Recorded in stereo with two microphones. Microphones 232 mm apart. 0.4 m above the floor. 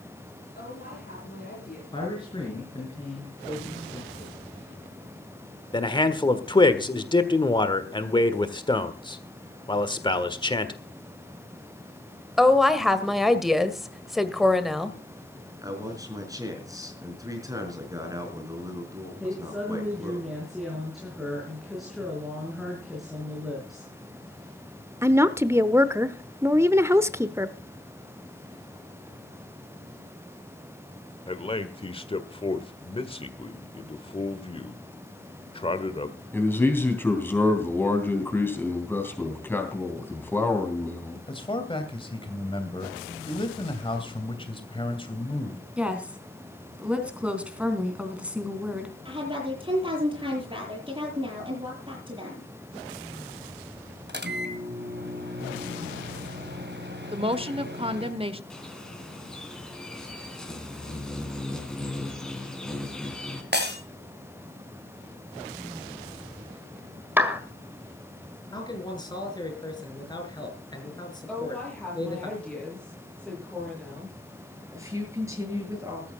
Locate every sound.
0.6 s a woman speaking: 40° left (ahead or behind), 8 m
1.9 s a man speaking: 20° left (ahead or behind), 6 m
5.7 s a man speaking: 20° left (ahead or behind), 1.5 m
12.4 s a woman speaking: centre (ahead or behind), 1.5 m
15.6 s a man speaking: 15° right (ahead or behind), 4.5 m
19.2 s a woman speaking: centre (ahead or behind), 5.5 m
25.0 s a woman speaking: 10° right (ahead or behind), 0.8 m
31.3 s a man speaking: 25° left (ahead or behind), 1.4 m
36.3 s a man speaking: 10° left (ahead or behind), 3 m
41.3 s a man speaking: 20° left (ahead or behind), 2.5 m
45.8 s a woman speaking: 5° right (ahead or behind), 3 m
49.0 s a woman speaking: 20° right (ahead or behind), 9 m
54.1 s a microwave: 50° right (ahead or behind), 1.9 m
57.1 s a woman speaking: 25° right (ahead or behind), 1.0 m
58.5 s a bird: 5° left (ahead or behind), 3 m
63.5 s breaking glass: 45° right (ahead or behind), 6 m
67.2 s a clap: 10° right (ahead or behind), 1.7 m
68.5 s a man speaking: 20° left (ahead or behind), 5 m
71.3 s a woman speaking: 5° left (ahead or behind), 10 m
74.7 s a woman speaking: 15° right (ahead or behind), 8 m